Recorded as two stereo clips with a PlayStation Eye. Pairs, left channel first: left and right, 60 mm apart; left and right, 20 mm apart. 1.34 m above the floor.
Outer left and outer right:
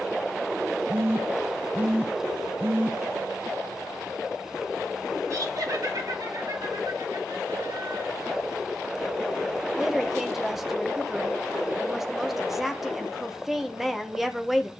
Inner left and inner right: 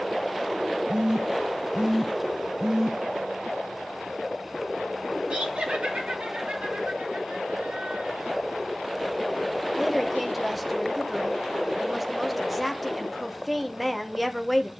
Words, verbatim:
Later it came to us to remember him. He was the most exacting and profane man we ever waited.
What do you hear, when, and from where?
0.9 s a phone buzzing: 40° right (ahead or behind), 0.8 m
5.3 s laughter: 85° right, 3 m
9.8 s a woman speaking: 5° right (ahead or behind), 1.3 m